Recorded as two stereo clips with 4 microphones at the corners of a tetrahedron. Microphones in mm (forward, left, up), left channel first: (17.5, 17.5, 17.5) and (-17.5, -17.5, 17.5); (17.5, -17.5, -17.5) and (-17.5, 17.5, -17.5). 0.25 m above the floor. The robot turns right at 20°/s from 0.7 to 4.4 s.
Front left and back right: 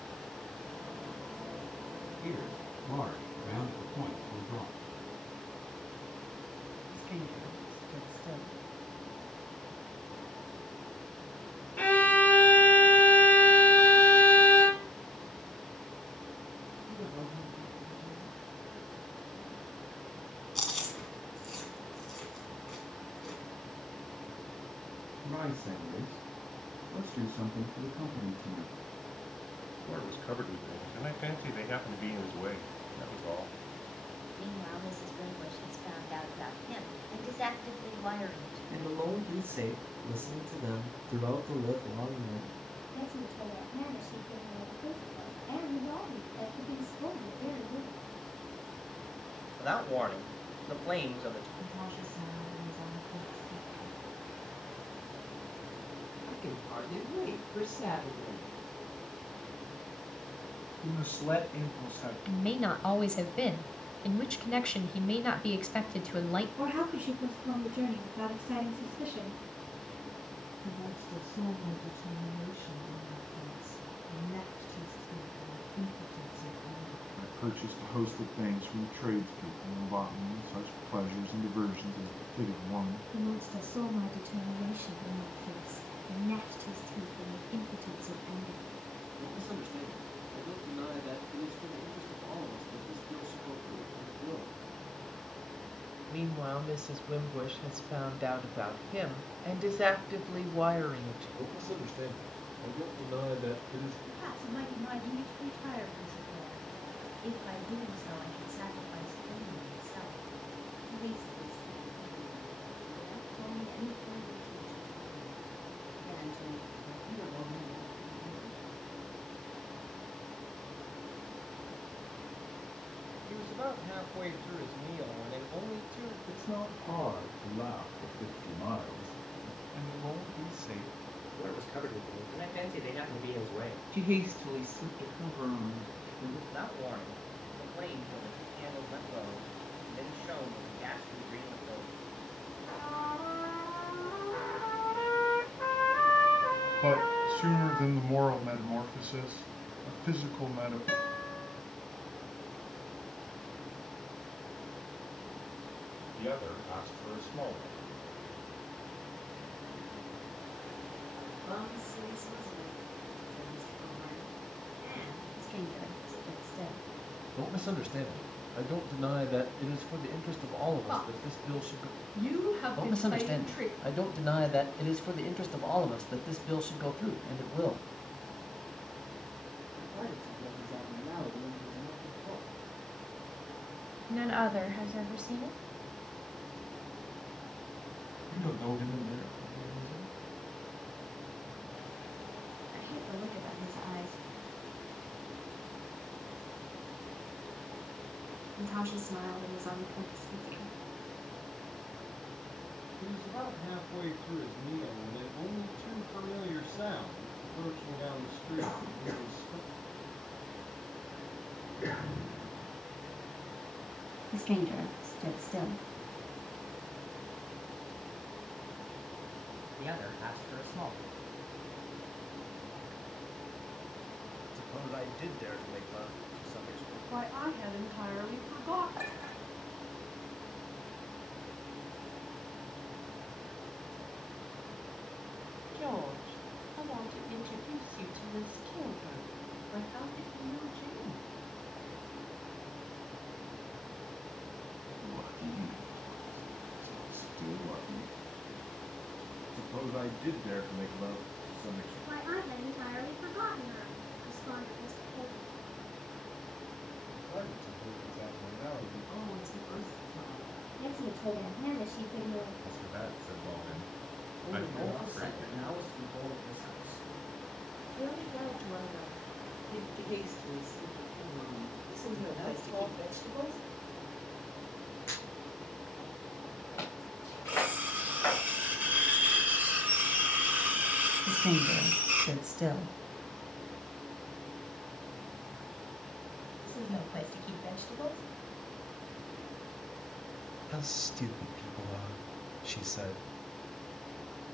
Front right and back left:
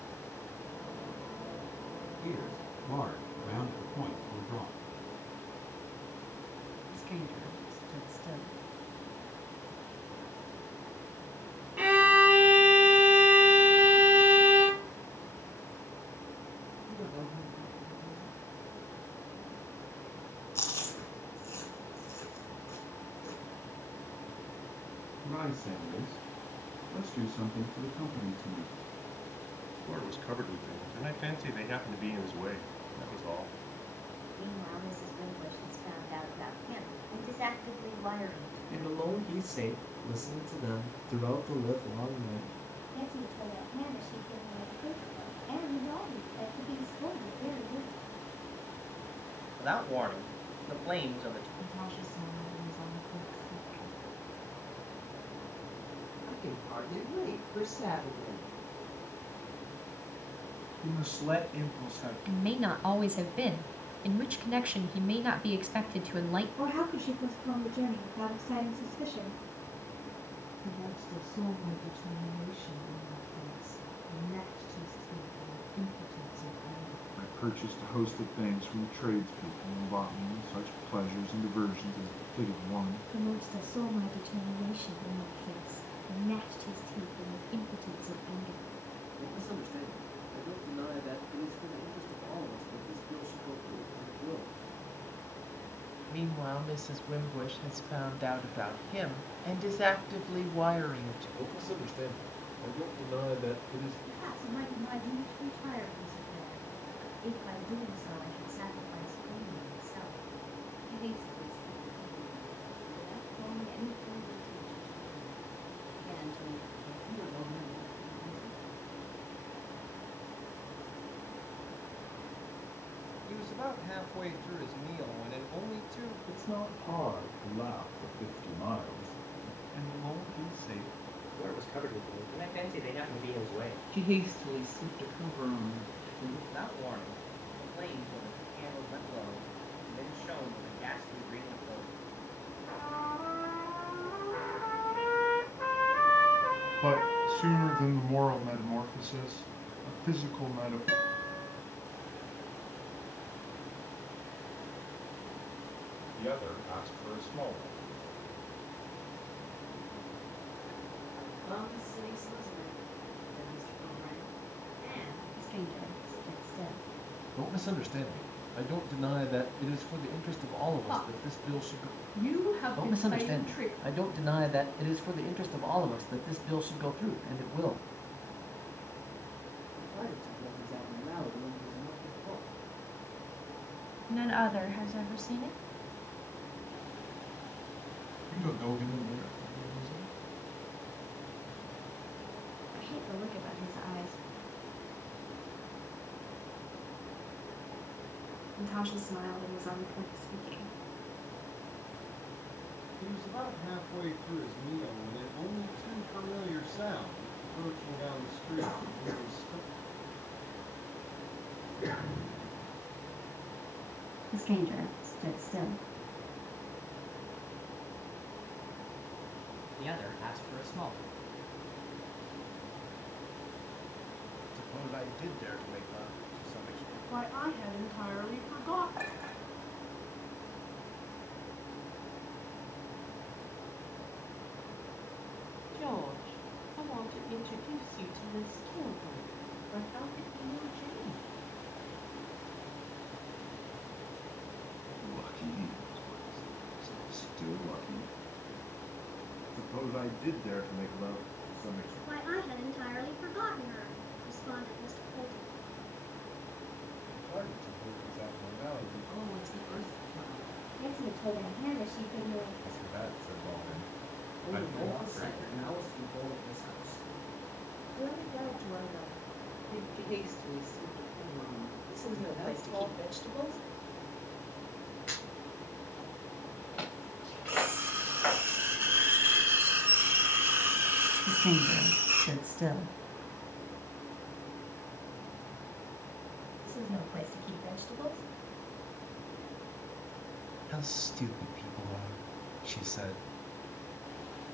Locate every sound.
2.2 s a man speaking: 30° right, 6.5 m; by 4.7 s 15° left, 6.5 m
6.9 s a woman speaking: 155° right, 1.1 m
11.8 s a violin: 90° left, 1.0 m
16.9 s a man speaking: 160° right, 2 m
20.6 s chewing: 35° right, 2 m
25.2 s a man speaking: 145° right, 2.5 m
29.7 s a man speaking: 55° left, 1.3 m
34.4 s a woman speaking: 130° left, 1.9 m
38.7 s a man speaking: 145° right, 2 m
42.9 s a woman speaking: 15° left, 5.5 m
49.6 s a man speaking: 130° left, 1.6 m
51.6 s a woman speaking: 115° right, 1.7 m
56.3 s a woman speaking: 20° right, 6 m
60.8 s a man speaking: 75° left, 1.5 m
62.2 s a woman speaking: 100° left, 1.1 m
66.6 s a woman speaking: 165° left, 4.5 m
70.6 s a woman speaking: 15° left, 2 m
77.2 s a man speaking: 95° right, 1.8 m
83.1 s a woman speaking: 170° right, 2 m
89.2 s a man speaking: 170° left, 3 m
96.1 s a woman speaking: 110° right, 0.9 m
101.4 s a man speaking: 155° right, 5 m
104.1 s a woman speaking: 170° left, 2 m
110.9 s a woman speaking: 15° left, 5 m
117.1 s a man speaking: 155° left, 2 m
123.3 s a man speaking: 120° right, 1.2 m
126.3 s a man speaking: straight ahead, 4 m
129.7 s a man speaking: 70° right, 1.1 m
131.3 s a man speaking: straight ahead, 3.5 m
133.9 s a woman speaking: 175° right, 2.5 m
136.5 s a man speaking: 95° right, 1.6 m
142.7 s a trumpet: 10° right, 5 m
146.8 s a man speaking: 175° right, 1.5 m
150.9 s a guitar: 90° left, 1.7 m
156.1 s a man speaking: 5° right, 6 m
161.2 s a woman speaking: 165° right, 4.5 m
165.4 s a woman speaking: 40° right, 1.2 m
167.4 s a man speaking: 155° right, 1.2 m
170.9 s a woman speaking: 50° right, 1.7 m
172.8 s a man speaking: 105° left, 1.3 m
179.8 s a man speaking: 175° right, 5 m
184.1 s a woman speaking: 95° right, 1.3 m
188.3 s a man speaking: 65° left, 2 m
192.7 s a woman speaking: 155° right, 2 m
198.6 s a woman speaking: 160° right, 3 m
203.0 s a man speaking: 15° right, 6.5 m
208.6 s a cough: 15° right, 4.5 m
214.3 s a woman speaking: 125° left, 1.5 m
219.8 s a man speaking: 140° right, 1.4 m
224.6 s a man speaking: 20° right, 1.0 m
227.1 s a woman speaking: 115° right, 2.0 m
229.0 s a clink: 170° right, 5.5 m
235.7 s a woman speaking: 85° right, 1.9 m
239.7 s a woman speaking: 25° right, 4.5 m
245.0 s a man speaking: 115° right, 2 m
249.5 s a man speaking: 75° right, 1.9 m
252.1 s a woman speaking: 135° right, 3.5 m
257.1 s a man speaking: 10° left, 6 m
259.1 s a woman speaking: 55° left, 2.5 m
260.8 s a woman speaking: 10° left, 4 m
262.6 s a man speaking: 165° left, 4 m
264.4 s a man speaking: 85° right, 2 m
267.9 s a woman speaking: 25° right, 2.5 m
269.9 s a woman speaking: 10° left, 4.5 m
271.9 s a woman speaking: 135° right, 3.5 m
275.1 s a squeak: 15° left, 5 m
277.5 s cutlery clinking: 175° left, 1.5 m
281.3 s a woman speaking: 165° left, 1.6 m
286.6 s a woman speaking: 95° left, 1.8 m
290.7 s a man speaking: 20° right, 1.0 m